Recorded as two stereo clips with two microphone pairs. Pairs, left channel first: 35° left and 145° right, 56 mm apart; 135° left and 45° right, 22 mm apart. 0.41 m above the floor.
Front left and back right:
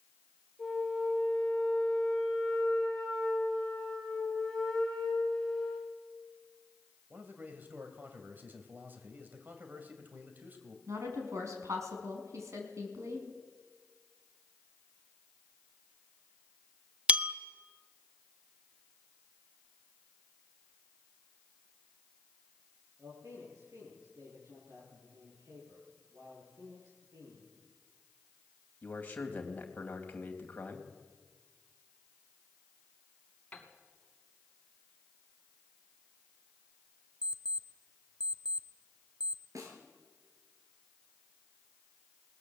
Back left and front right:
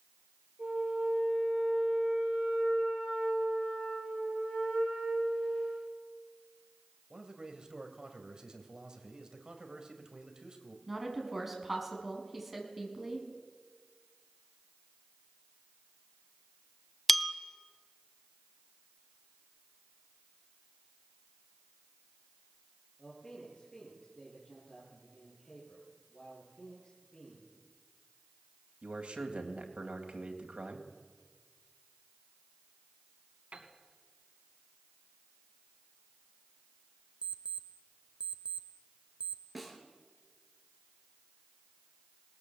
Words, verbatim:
One of the great historic controversies in philosophy is the controversy between the two schools. Not a divorce possible, he said feebly. Well, Phoenix, Phoenix, David jumped out of the main caper, while Phoenix beamed. You are sure then that Bernard committed the crime?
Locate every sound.
0.6 s a flute: 45° right, 7.5 m
7.1 s a man speaking: 95° right, 2.5 m
10.9 s a woman speaking: 125° right, 4 m
17.1 s a bell: 145° right, 0.8 m
23.0 s a man speaking: 155° right, 8.5 m
28.8 s a man speaking: 25° right, 2.5 m
33.5 s a piano: 35° right, 2.5 m
37.2 s an alarm clock: 70° right, 0.9 m
39.5 s a snare drum: 130° right, 4.5 m